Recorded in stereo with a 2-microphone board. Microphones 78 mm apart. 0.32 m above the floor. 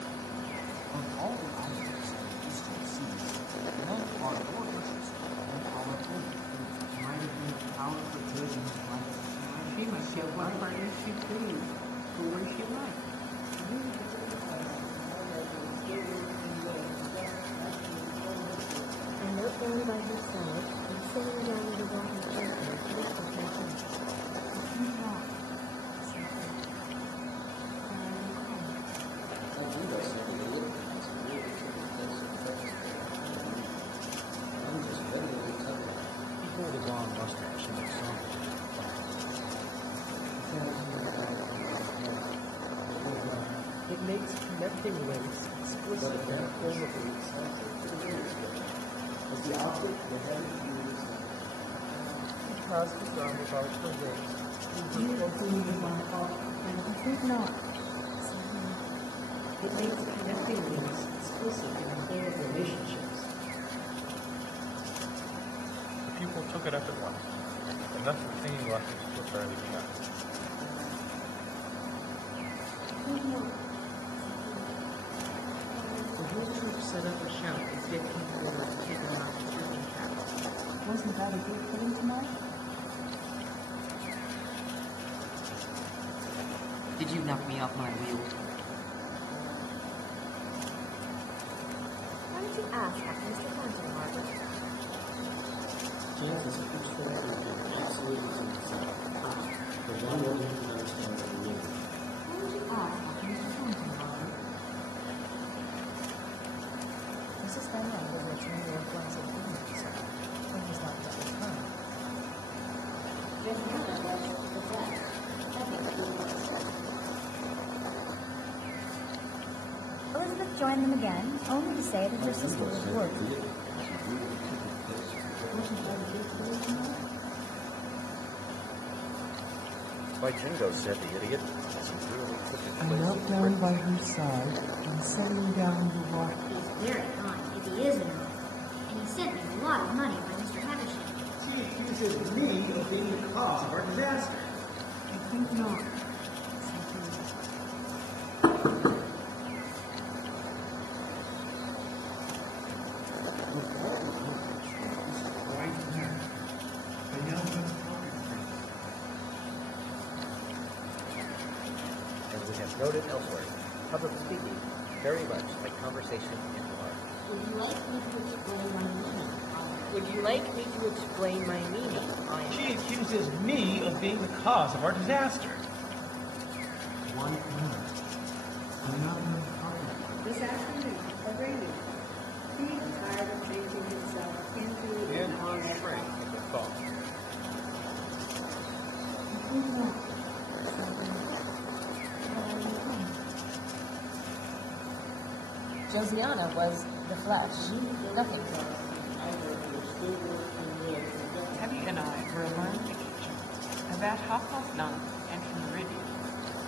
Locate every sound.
0.9 s a man speaking: 55° right (ahead or behind), 2.5 m
6.9 s a man speaking: 40° right (ahead or behind), 3.5 m
9.7 s a woman speaking: 30° right (ahead or behind), 2.5 m
13.6 s a man speaking: 30° left (ahead or behind), 7 m
19.2 s a woman speaking: 15° left (ahead or behind), 1.3 m
24.5 s a woman speaking: 5° right (ahead or behind), 2.5 m
29.6 s a man speaking: 70° left (ahead or behind), 5.5 m
36.4 s a man speaking: 15° right (ahead or behind), 1.7 m
40.4 s a man speaking: 65° left (ahead or behind), 5 m
43.9 s a man speaking: 25° right (ahead or behind), 1.5 m
46.0 s a man speaking: 50° left (ahead or behind), 6 m
52.5 s a woman speaking: 40° right (ahead or behind), 1.8 m
54.9 s a woman speaking: 10° right (ahead or behind), 9 m
56.9 s a woman speaking: 45° left (ahead or behind), 2 m
59.6 s a man speaking: 5° left (ahead or behind), 8.5 m
66.1 s a man speaking: 20° right (ahead or behind), 1.6 m
72.9 s a woman speaking: 5° left (ahead or behind), 8 m
76.2 s a woman speaking: 10° left (ahead or behind), 3.5 m
80.8 s a woman speaking: 40° right (ahead or behind), 2.5 m
87.0 s a man speaking: 5° right (ahead or behind), 2.5 m
92.3 s a woman speaking: 30° right (ahead or behind), 1.3 m
96.2 s a man speaking: 75° left (ahead or behind), 4 m
102.3 s a woman speaking: 65° left (ahead or behind), 3.5 m
107.4 s a woman speaking: 35° left (ahead or behind), 1.6 m
113.4 s a woman speaking: 20° right (ahead or behind), 9 m
120.1 s a woman speaking: 30° left (ahead or behind), 1.4 m
122.2 s a man speaking: 60° right (ahead or behind), 2.5 m
125.5 s a woman speaking: 60° left (ahead or behind), 3.5 m
130.2 s a man speaking: 25° right (ahead or behind), 0.9 m
132.8 s a woman speaking: 25° right (ahead or behind), 1.6 m
136.5 s a woman speaking: centre (ahead or behind), 5 m
141.4 s a man speaking: 45° left (ahead or behind), 6.5 m
145.1 s a woman speaking: 10° left (ahead or behind), 3.5 m
148.4 s knocking: 65° left (ahead or behind), 2 m
153.5 s a man speaking: 70° right (ahead or behind), 3.5 m
155.4 s a man speaking: 5° left (ahead or behind), 7 m
162.3 s a man speaking: 20° right (ahead or behind), 1.4 m
167.3 s a man speaking: 70° left (ahead or behind), 3 m
169.9 s a man speaking: centre (ahead or behind), 1.7 m
172.5 s a man speaking: 10° right (ahead or behind), 1.6 m
177.1 s a man speaking: 55° left (ahead or behind), 3.5 m
180.2 s a woman speaking: 25° right (ahead or behind), 6 m
185.1 s a man speaking: 30° left (ahead or behind), 1.6 m
189.3 s a woman speaking: 50° right (ahead or behind), 2.5 m
195.9 s a woman speaking: 50° right (ahead or behind), 1.7 m
197.6 s a man speaking: 80° left, 8.5 m
201.5 s a woman speaking: 10° right (ahead or behind), 2.5 m